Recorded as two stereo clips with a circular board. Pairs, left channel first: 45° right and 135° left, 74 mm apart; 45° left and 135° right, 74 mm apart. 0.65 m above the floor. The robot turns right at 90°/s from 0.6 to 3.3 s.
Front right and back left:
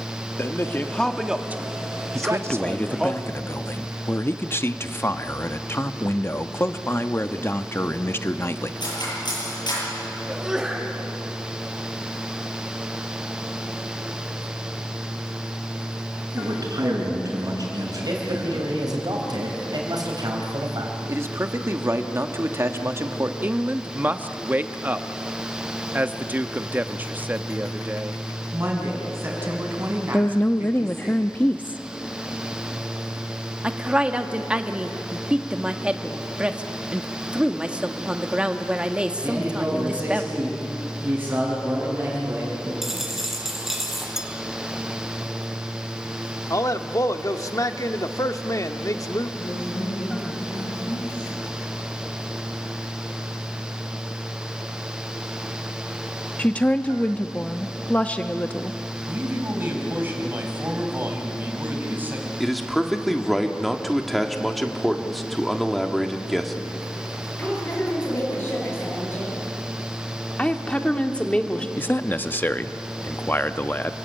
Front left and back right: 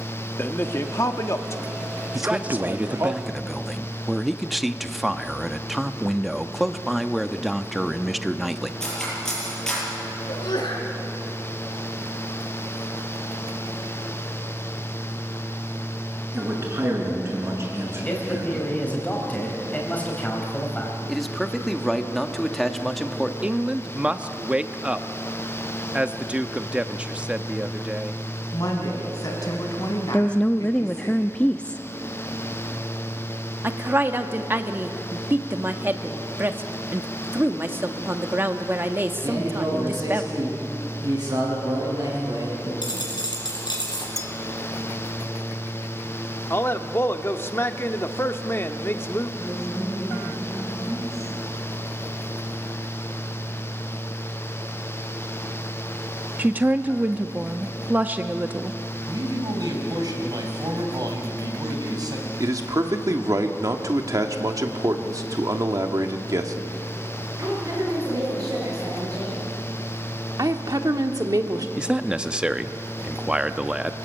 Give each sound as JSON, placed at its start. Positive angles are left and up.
{"t": 0.4, "sound": "a man speaking", "azimuth_deg": -5, "distance_m": 1.2}
{"t": 2.1, "sound": "a man speaking", "azimuth_deg": -155, "distance_m": 0.7}
{"t": 8.8, "sound": "cutlery clinking", "azimuth_deg": -35, "distance_m": 10.0}
{"t": 10.3, "sound": "a sneeze", "azimuth_deg": 55, "distance_m": 6.0}
{"t": 16.3, "sound": "a man speaking", "azimuth_deg": 175, "distance_m": 7.0}
{"t": 18.0, "sound": "a man speaking", "azimuth_deg": 115, "distance_m": 4.0}
{"t": 21.1, "sound": "a man speaking", "azimuth_deg": 135, "distance_m": 1.3}
{"t": 23.4, "sound": "a man speaking", "azimuth_deg": 170, "distance_m": 0.7}
{"t": 28.5, "sound": "a woman speaking", "azimuth_deg": 80, "distance_m": 5.5}
{"t": 30.1, "sound": "a woman speaking", "azimuth_deg": -15, "distance_m": 0.5}
{"t": 33.6, "sound": "a woman speaking", "azimuth_deg": -160, "distance_m": 1.2}
{"t": 39.2, "sound": "a man speaking", "azimuth_deg": -165, "distance_m": 7.5}
{"t": 42.8, "sound": "a dropped coin", "azimuth_deg": 50, "distance_m": 4.5}
{"t": 44.2, "sound": "a bell", "azimuth_deg": -145, "distance_m": 1.3}
{"t": 46.5, "sound": "a man speaking", "azimuth_deg": -10, "distance_m": 1.1}
{"t": 49.4, "sound": "a woman speaking", "azimuth_deg": -45, "distance_m": 5.5}
{"t": 56.4, "sound": "a woman speaking", "azimuth_deg": -95, "distance_m": 0.6}
{"t": 59.1, "sound": "a man speaking", "azimuth_deg": -160, "distance_m": 4.0}
{"t": 62.4, "sound": "a man speaking", "azimuth_deg": -130, "distance_m": 1.6}
{"t": 67.4, "sound": "a woman speaking", "azimuth_deg": -100, "distance_m": 10.0}
{"t": 70.4, "sound": "a woman speaking", "azimuth_deg": -115, "distance_m": 1.4}
{"t": 71.8, "sound": "a man speaking", "azimuth_deg": -70, "distance_m": 0.5}